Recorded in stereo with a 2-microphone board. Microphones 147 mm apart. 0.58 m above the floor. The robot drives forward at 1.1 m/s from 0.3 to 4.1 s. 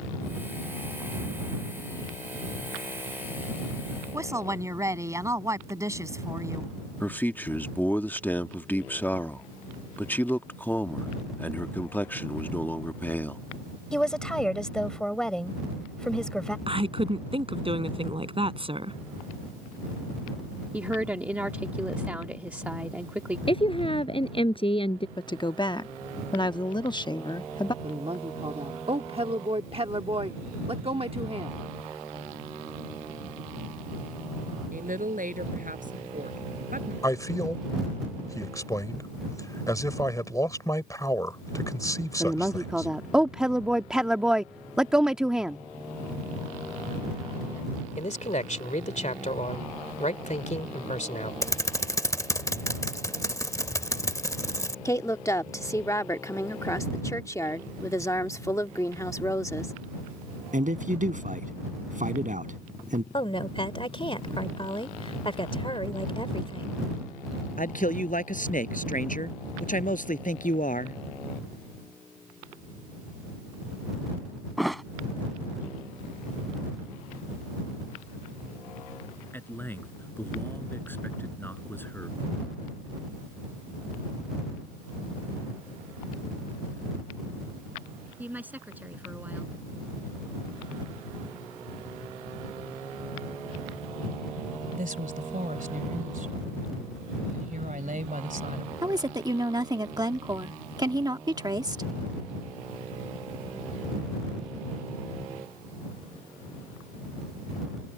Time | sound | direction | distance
4.1 | a woman speaking | 20° right (ahead or behind) | ?
7.0 | a man speaking | 15° left (ahead or behind) | ?
13.9 | a woman speaking | 5° left (ahead or behind) | ?
16.7 | a woman speaking | 40° right (ahead or behind) | ?
20.7 | a woman speaking | 10° right (ahead or behind) | ?
23.5 | a woman speaking | 40° left (ahead or behind) | ?
25.2 | a woman speaking | 30° left (ahead or behind) | ?
27.8 | a woman speaking | 40° right (ahead or behind) | ?
34.7 | a woman speaking | 70° right (ahead or behind) | ?
37.0 | a man speaking | 25° left (ahead or behind) | ?
42.2 | a woman speaking | 5° right (ahead or behind) | ?
48.0 | a man speaking | 55° left (ahead or behind) | ?
51.4 | typing on a keyboard | 20° left (ahead or behind) | ?
54.9 | a woman speaking | 20° left (ahead or behind) | ?
60.5 | a man speaking | 60° right (ahead or behind) | ?
63.1 | a woman speaking | 40° left (ahead or behind) | ?
67.6 | a man speaking | 65° left (ahead or behind) | ?
74.6 | a thud | centre (ahead or behind) | ?
79.3 | a man speaking | 15° left (ahead or behind) | ?
88.2 | a woman speaking | 10° right (ahead or behind) | ?
94.8 | a woman speaking | 65° right (ahead or behind) | ?
98.8 | a woman speaking | 25° right (ahead or behind) | ?